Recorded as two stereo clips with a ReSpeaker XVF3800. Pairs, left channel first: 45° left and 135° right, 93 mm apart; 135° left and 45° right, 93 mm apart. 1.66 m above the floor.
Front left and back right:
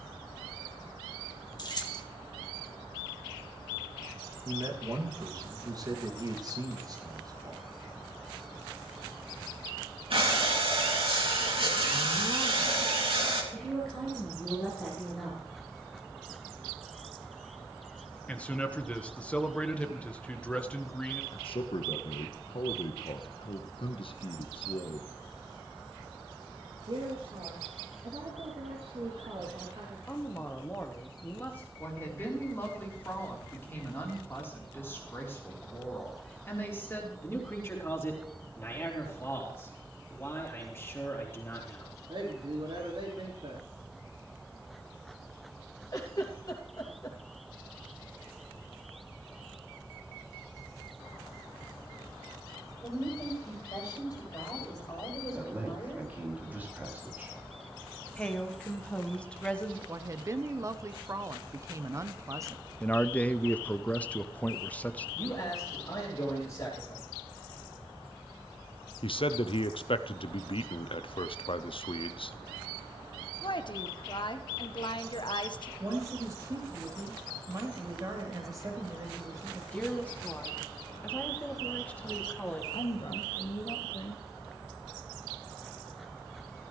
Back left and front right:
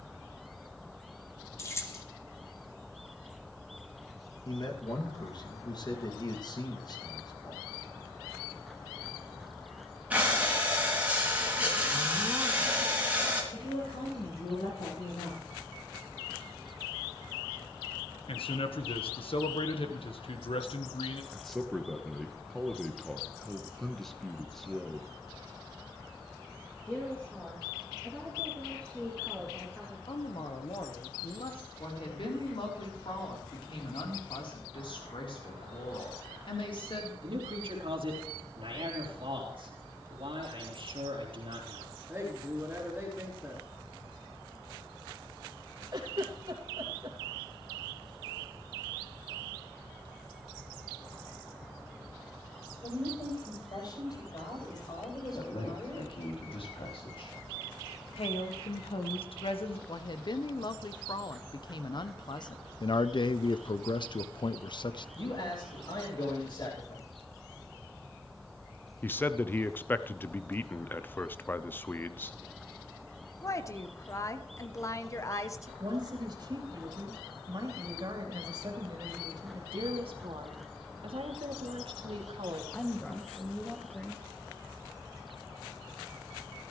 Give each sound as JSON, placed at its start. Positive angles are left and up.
{"t": 1.6, "sound": "keys jangling", "azimuth_deg": 80, "distance_m": 1.6}
{"t": 4.5, "sound": "a man speaking", "azimuth_deg": 175, "distance_m": 2.5}
{"t": 10.1, "sound": "breathing", "azimuth_deg": -120, "distance_m": 2.5}
{"t": 13.5, "sound": "a woman speaking", "azimuth_deg": 130, "distance_m": 9.0}
{"t": 18.3, "sound": "a man speaking", "azimuth_deg": 120, "distance_m": 1.4}
{"t": 21.3, "sound": "a man speaking", "azimuth_deg": 50, "distance_m": 1.2}
{"t": 26.9, "sound": "a woman speaking", "azimuth_deg": -150, "distance_m": 3.0}
{"t": 30.1, "sound": "a man speaking", "azimuth_deg": 110, "distance_m": 1.2}
{"t": 31.8, "sound": "a woman speaking", "azimuth_deg": 110, "distance_m": 4.0}
{"t": 37.2, "sound": "a man speaking", "azimuth_deg": -20, "distance_m": 3.5}
{"t": 42.1, "sound": "a man speaking", "azimuth_deg": -120, "distance_m": 4.0}
{"t": 45.9, "sound": "a giggle", "azimuth_deg": -5, "distance_m": 3.0}
{"t": 52.8, "sound": "a woman speaking", "azimuth_deg": 95, "distance_m": 9.0}
{"t": 55.3, "sound": "a man speaking", "azimuth_deg": 150, "distance_m": 3.5}
{"t": 58.2, "sound": "a woman speaking", "azimuth_deg": 125, "distance_m": 1.4}
{"t": 59.9, "sound": "a woman speaking", "azimuth_deg": 170, "distance_m": 0.8}
{"t": 62.8, "sound": "a man speaking", "azimuth_deg": 115, "distance_m": 0.6}
{"t": 65.2, "sound": "a man speaking", "azimuth_deg": 100, "distance_m": 8.0}
{"t": 69.0, "sound": "a man speaking", "azimuth_deg": 65, "distance_m": 0.6}
{"t": 73.4, "sound": "a woman speaking", "azimuth_deg": 80, "distance_m": 1.0}
{"t": 75.8, "sound": "a woman speaking", "azimuth_deg": -85, "distance_m": 3.5}
{"t": 79.7, "sound": "a woman speaking", "azimuth_deg": -30, "distance_m": 2.5}
{"t": 82.7, "sound": "a woman speaking", "azimuth_deg": 60, "distance_m": 1.4}